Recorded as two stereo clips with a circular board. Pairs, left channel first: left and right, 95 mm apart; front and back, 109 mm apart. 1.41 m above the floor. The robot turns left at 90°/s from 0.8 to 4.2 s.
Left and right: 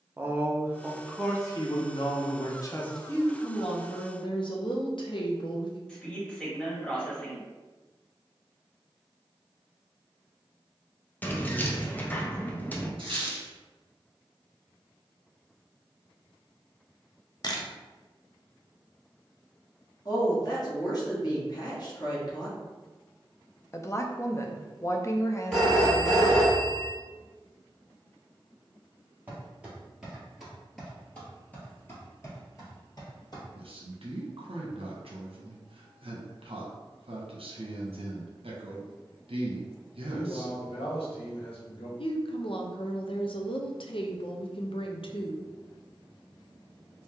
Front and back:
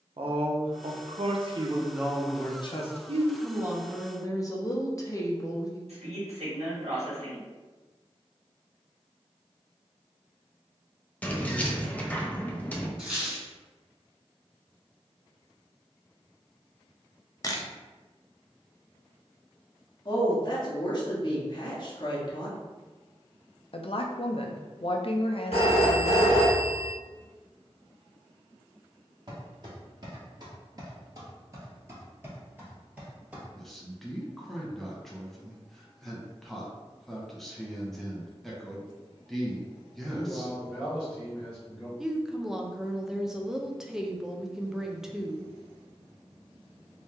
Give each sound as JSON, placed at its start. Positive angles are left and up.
{"t": 0.2, "sound": "a man speaking", "azimuth_deg": -155, "distance_m": 0.7}
{"t": 3.1, "sound": "a woman speaking", "azimuth_deg": 160, "distance_m": 0.8}
{"t": 5.9, "sound": "a man speaking", "azimuth_deg": 170, "distance_m": 1.7}
{"t": 11.2, "sound": "keys jangling", "azimuth_deg": 50, "distance_m": 0.6}
{"t": 13.0, "sound": "a squeak", "azimuth_deg": -100, "distance_m": 1.4}
{"t": 17.4, "sound": "a camera shutter", "azimuth_deg": 55, "distance_m": 0.5}
{"t": 20.1, "sound": "a woman speaking", "azimuth_deg": 45, "distance_m": 1.2}
{"t": 23.7, "sound": "a woman speaking", "azimuth_deg": 30, "distance_m": 0.5}
{"t": 25.5, "sound": "a phone ringing", "azimuth_deg": 5, "distance_m": 1.3}
{"t": 29.3, "sound": "footsteps", "azimuth_deg": -155, "distance_m": 2.0}
{"t": 33.5, "sound": "a man speaking", "azimuth_deg": -90, "distance_m": 1.0}
{"t": 40.1, "sound": "a man speaking", "azimuth_deg": 80, "distance_m": 1.7}
{"t": 42.0, "sound": "a woman speaking", "azimuth_deg": 95, "distance_m": 0.5}